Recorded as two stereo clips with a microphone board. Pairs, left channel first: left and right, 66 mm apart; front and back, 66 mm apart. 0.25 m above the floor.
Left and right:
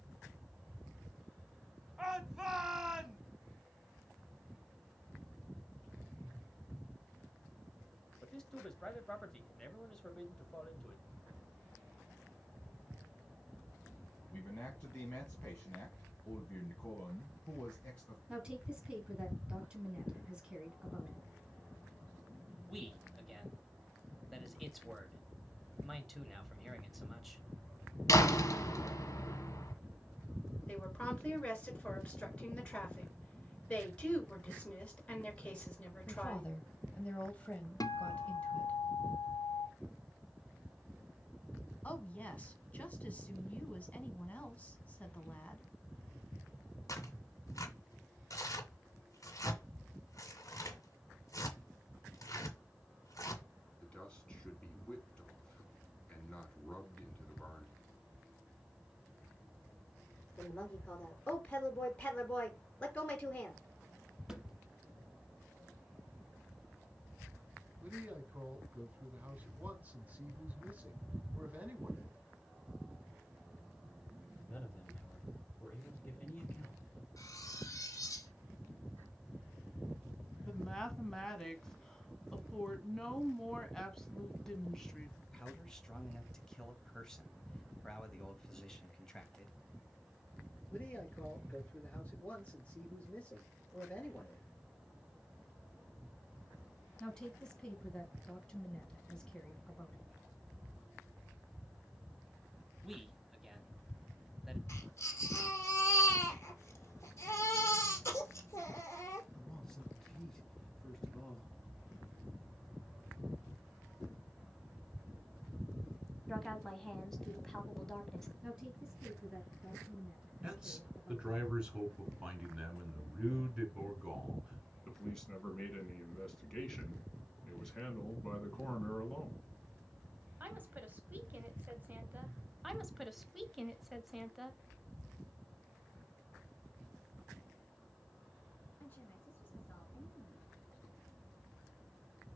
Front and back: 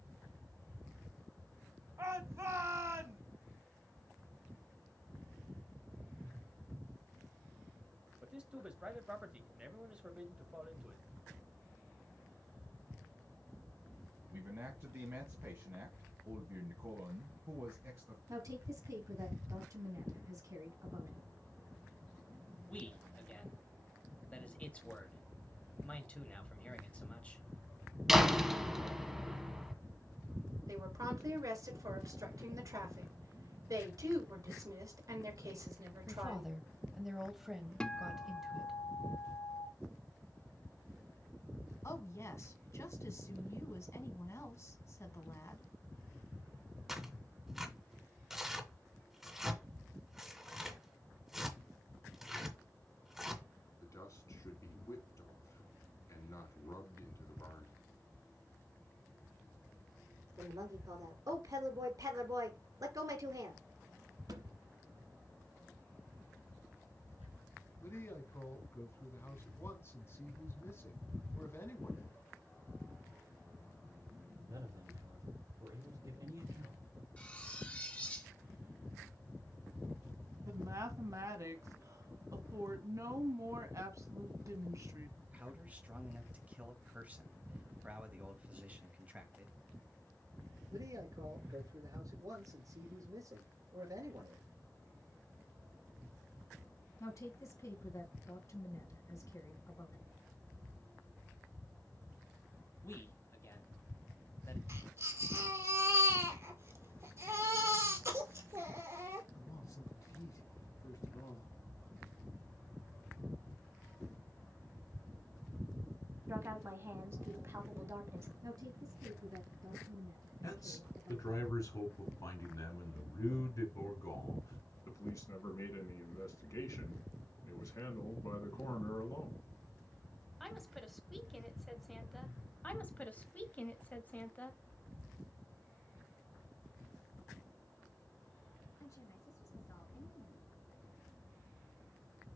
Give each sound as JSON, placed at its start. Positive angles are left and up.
{"t": 2.0, "sound": "a shout", "azimuth_deg": -165, "distance_m": 1.3}
{"t": 8.2, "sound": "a man speaking", "azimuth_deg": 145, "distance_m": 1.2}
{"t": 14.3, "sound": "a man speaking", "azimuth_deg": 155, "distance_m": 1.8}
{"t": 18.3, "sound": "a woman speaking", "azimuth_deg": -160, "distance_m": 2.5}
{"t": 22.7, "sound": "a man speaking", "azimuth_deg": -5, "distance_m": 1.6}
{"t": 28.1, "sound": "a door slam", "azimuth_deg": 100, "distance_m": 1.1}
{"t": 30.7, "sound": "a woman speaking", "azimuth_deg": 160, "distance_m": 4.0}
{"t": 36.1, "sound": "a woman speaking", "azimuth_deg": 105, "distance_m": 1.6}
{"t": 37.8, "sound": "a guitar", "azimuth_deg": 75, "distance_m": 0.6}
{"t": 41.8, "sound": "a woman speaking", "azimuth_deg": 30, "distance_m": 1.8}
{"t": 46.9, "sound": "tearing paper", "azimuth_deg": 100, "distance_m": 2.0}
{"t": 53.8, "sound": "a man speaking", "azimuth_deg": 20, "distance_m": 3.0}
{"t": 60.4, "sound": "a woman speaking", "azimuth_deg": 165, "distance_m": 4.0}
{"t": 64.3, "sound": "a thud", "azimuth_deg": -170, "distance_m": 1.5}
{"t": 67.8, "sound": "a man speaking", "azimuth_deg": -35, "distance_m": 2.0}
{"t": 74.5, "sound": "a man speaking", "azimuth_deg": 155, "distance_m": 3.5}
{"t": 77.2, "sound": "cutlery clinking", "azimuth_deg": 65, "distance_m": 1.6}
{"t": 80.5, "sound": "a woman speaking", "azimuth_deg": 170, "distance_m": 1.7}
{"t": 85.2, "sound": "a man speaking", "azimuth_deg": 155, "distance_m": 1.6}
{"t": 90.7, "sound": "a man speaking", "azimuth_deg": 155, "distance_m": 4.0}
{"t": 97.0, "sound": "a woman speaking", "azimuth_deg": 15, "distance_m": 2.5}
{"t": 102.8, "sound": "a man speaking", "azimuth_deg": -5, "distance_m": 1.2}
{"t": 104.7, "sound": "a baby crying", "azimuth_deg": 140, "distance_m": 2.0}
{"t": 109.3, "sound": "a man speaking", "azimuth_deg": 10, "distance_m": 2.5}
{"t": 116.3, "sound": "a woman speaking", "azimuth_deg": 170, "distance_m": 1.9}
{"t": 118.4, "sound": "a woman speaking", "azimuth_deg": -170, "distance_m": 3.5}
{"t": 120.4, "sound": "a man speaking", "azimuth_deg": -15, "distance_m": 3.0}
{"t": 124.8, "sound": "a man speaking", "azimuth_deg": 10, "distance_m": 2.5}
{"t": 130.4, "sound": "a woman speaking", "azimuth_deg": -85, "distance_m": 1.4}
{"t": 132.6, "sound": "a woman speaking", "azimuth_deg": -5, "distance_m": 1.3}
{"t": 138.8, "sound": "a woman speaking", "azimuth_deg": 35, "distance_m": 3.0}